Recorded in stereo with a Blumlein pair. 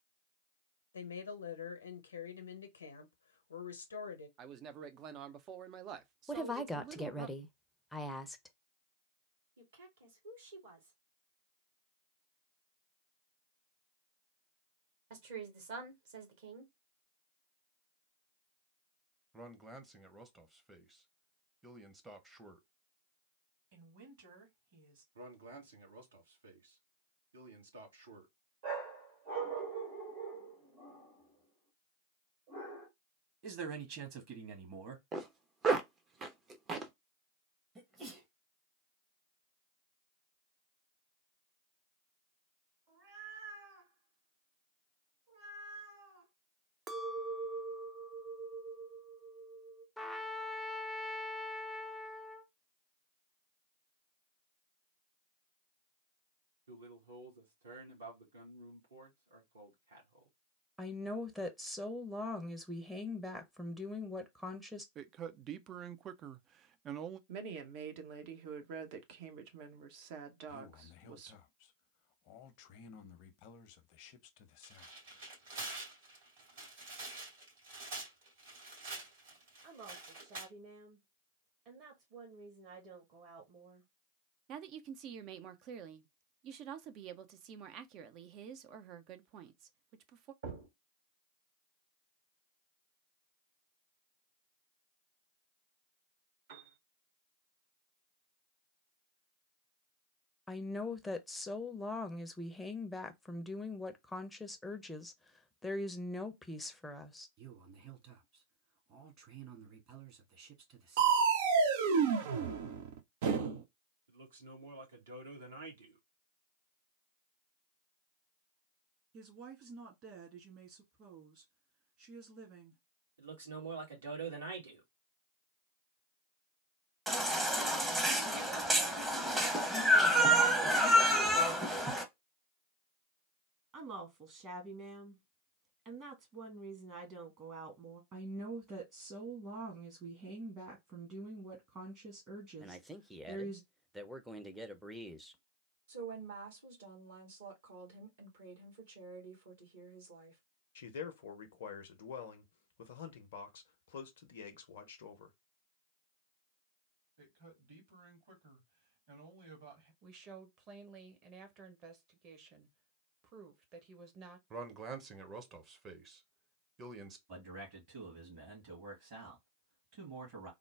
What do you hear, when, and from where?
0.9 s a woman speaking: 70° left, 0.8 m
4.4 s a man speaking: 35° right, 0.6 m
6.3 s a woman speaking: 5° left, 0.7 m
9.6 s a woman speaking: 65° right, 2 m
15.1 s a woman speaking: 50° right, 1.6 m
19.3 s a man speaking: 10° right, 0.9 m
23.7 s a woman speaking: 50° right, 2.5 m
25.1 s a man speaking: 65° right, 1.3 m
28.6 s a dog barking: 55° right, 1.9 m
33.4 s a man speaking: 40° right, 1.6 m
35.1 s a zipper: 25° right, 0.8 m
37.8 s a sneeze: 20° right, 1.0 m
42.9 s a cat meowing: 45° right, 2.5 m
46.9 s a clink: 25° right, 0.6 m
50.0 s a trumpet: straight ahead, 0.6 m
56.7 s a man speaking: 65° right, 1.8 m
60.8 s a woman speaking: 5° right, 0.8 m
65.0 s a man speaking: 30° right, 0.5 m
67.3 s a woman speaking: 45° right, 0.8 m
70.5 s a man speaking: 45° left, 0.7 m
74.6 s tearing paper: 55° right, 2.5 m
79.6 s a woman speaking: 40° right, 1.4 m
84.5 s a woman speaking: 40° right, 0.6 m
90.4 s a thud: 65° right, 2 m
96.5 s a piano: 55° right, 1.6 m
100.5 s a woman speaking: 5° left, 0.7 m
107.4 s a man speaking: 40° right, 1.7 m
111.0 s crushing: 55° right, 0.6 m
114.1 s a man speaking: 65° right, 1.5 m
119.1 s a woman speaking: 35° right, 1.7 m
123.2 s a man speaking: 70° right, 2.0 m
127.1 s a baby crying: 10° right, 0.9 m
133.7 s a woman speaking: 30° right, 1.5 m
138.1 s a woman speaking: 30° right, 1.5 m
142.6 s a man speaking: 5° right, 0.7 m
145.9 s a woman speaking: 60° right, 1.9 m
150.8 s a man speaking: 60° left, 0.7 m
157.2 s a man speaking: 55° right, 2.5 m
160.0 s a woman speaking: 35° right, 1.1 m
164.5 s a man speaking: 25° right, 1.0 m
167.3 s a man speaking: 50° right, 2 m